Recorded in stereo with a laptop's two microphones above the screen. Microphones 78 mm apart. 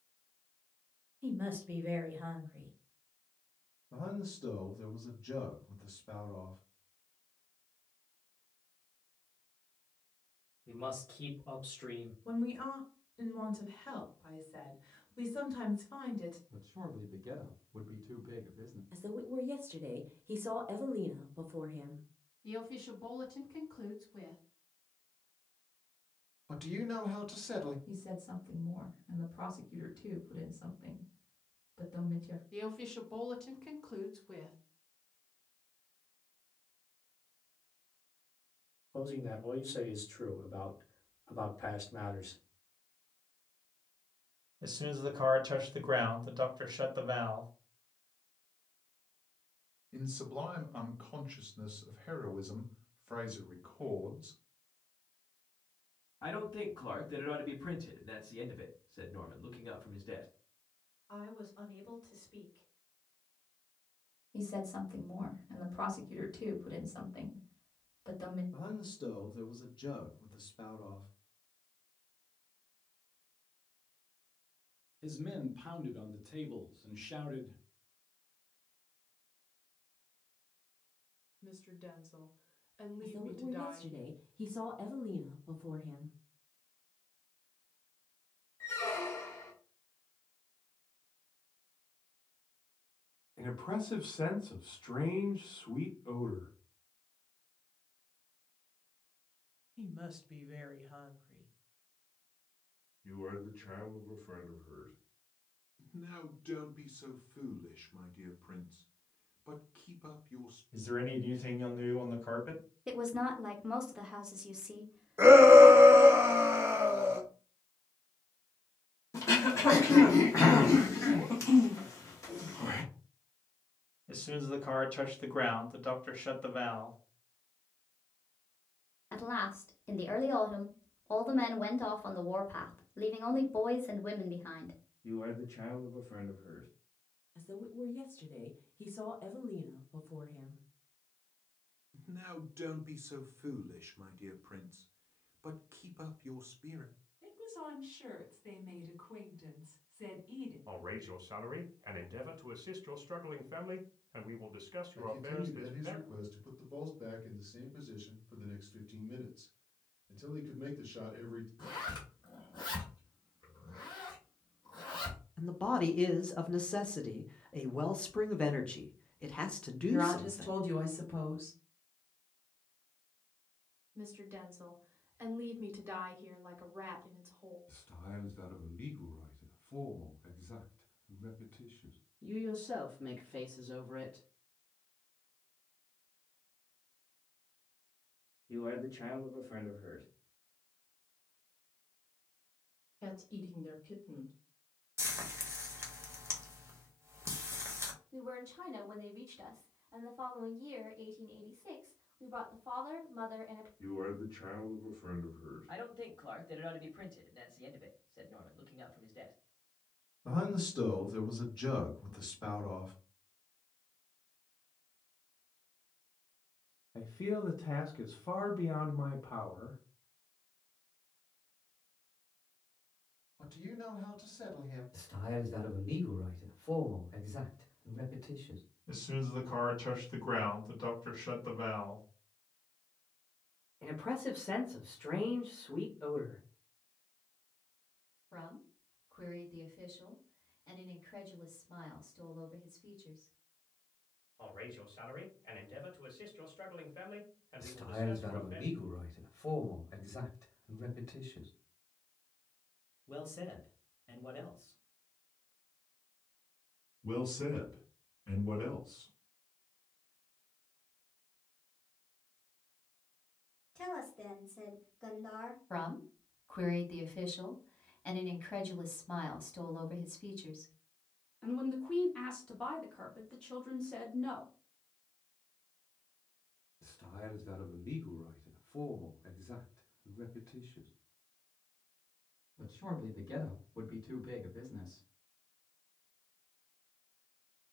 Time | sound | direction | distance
1.2 | a woman speaking | 25° right (ahead or behind) | 0.6 m
3.9 | a man speaking | 40° left (ahead or behind) | 0.7 m
10.7 | a man speaking | 25° left (ahead or behind) | 0.7 m
12.2 | a woman speaking | 65° left (ahead or behind) | 1.3 m
16.5 | a man speaking | 50° right (ahead or behind) | 0.8 m
18.9 | a woman speaking | 30° right (ahead or behind) | 0.6 m
22.4 | a woman speaking | 60° left (ahead or behind) | 1.6 m
26.5 | a man speaking | centre (ahead or behind) | 0.6 m
27.9 | a woman speaking | 70° left (ahead or behind) | 1.6 m
32.5 | a woman speaking | 10° left (ahead or behind) | 0.6 m
38.9 | a man speaking | 40° left (ahead or behind) | 1.0 m
44.6 | a man speaking | 65° right (ahead or behind) | 0.6 m
49.9 | a man speaking | 15° right (ahead or behind) | 0.7 m
56.2 | a man speaking | 65° left (ahead or behind) | 1.6 m
61.1 | a woman speaking | 55° left (ahead or behind) | 1.4 m
64.3 | a woman speaking | 55° left (ahead or behind) | 1.2 m
68.5 | a man speaking | 75° left (ahead or behind) | 0.7 m
75.0 | a man speaking | 5° right (ahead or behind) | 0.6 m
81.4 | a woman speaking | 25° left (ahead or behind) | 0.7 m
83.0 | a woman speaking | 15° left (ahead or behind) | 1.3 m
88.6 | a squeak | 40° left (ahead or behind) | 1.2 m
93.4 | a man speaking | 70° left (ahead or behind) | 0.9 m
99.8 | a woman speaking | 5° right (ahead or behind) | 0.6 m
103.0 | a man speaking | 30° left (ahead or behind) | 1.1 m
105.8 | a man speaking | 20° left (ahead or behind) | 0.7 m
110.7 | a man speaking | 30° left (ahead or behind) | 1.2 m
112.9 | a woman speaking | 10° right (ahead or behind) | 0.5 m
115.2 | a shout | 30° right (ahead or behind) | 0.8 m
119.1 | throat clearing | 40° left (ahead or behind) | 0.7 m
124.1 | a man speaking | 15° left (ahead or behind) | 0.9 m
129.1 | a woman speaking | 30° left (ahead or behind) | 0.8 m
135.0 | a man speaking | 40° left (ahead or behind) | 0.6 m
137.3 | a woman speaking | 30° left (ahead or behind) | 0.6 m
141.9 | a man speaking | 35° right (ahead or behind) | 0.6 m
147.2 | a woman speaking | 55° left (ahead or behind) | 1.5 m
150.7 | a man speaking | 55° right (ahead or behind) | 0.7 m
155.0 | a man speaking | 10° right (ahead or behind) | 0.7 m
161.6 | a zipper | 75° left (ahead or behind) | 1.2 m
165.4 | a man speaking | 15° left (ahead or behind) | 0.6 m
169.9 | a woman speaking | 30° left (ahead or behind) | 1.0 m
173.9 | a woman speaking | 30° right (ahead or behind) | 0.8 m
177.7 | a man speaking | 30° left (ahead or behind) | 1.3 m
182.2 | a woman speaking | 15° left (ahead or behind) | 1.4 m
188.5 | a man speaking | 45° left (ahead or behind) | 0.9 m
193.0 | a woman speaking | 45° left (ahead or behind) | 1.1 m
195.0 | frying | 30° right (ahead or behind) | 0.5 m
198.1 | a woman speaking | 30° right (ahead or behind) | 0.8 m
203.8 | a man speaking | 75° left (ahead or behind) | 1.0 m
205.7 | a man speaking | 70° left (ahead or behind) | 1.2 m
210.2 | a man speaking | 70° left (ahead or behind) | 1.5 m
216.9 | a man speaking | 50° left (ahead or behind) | 0.5 m
223.4 | a man speaking | 60° left (ahead or behind) | 1.3 m
224.9 | a man speaking | 50° left (ahead or behind) | 1.2 m
228.9 | a man speaking | 75° left (ahead or behind) | 1.5 m
233.8 | a man speaking | 20° left (ahead or behind) | 0.8 m
238.3 | a woman speaking | 55° left (ahead or behind) | 1.1 m
244.4 | a man speaking | 65° left (ahead or behind) | 1.4 m
247.6 | a man speaking | 40° left (ahead or behind) | 1.1 m
253.1 | a man speaking | 30° left (ahead or behind) | 1.0 m
257.0 | a man speaking | 60° left (ahead or behind) | 1.6 m
263.8 | a woman speaking | 10° left (ahead or behind) | 0.9 m
265.7 | a woman speaking | 25° left (ahead or behind) | 0.9 m
271.4 | a woman speaking | 10° left (ahead or behind) | 0.6 m
276.8 | a man speaking | 40° left (ahead or behind) | 0.6 m
282.6 | a man speaking | 60° left (ahead or behind) | 1.4 m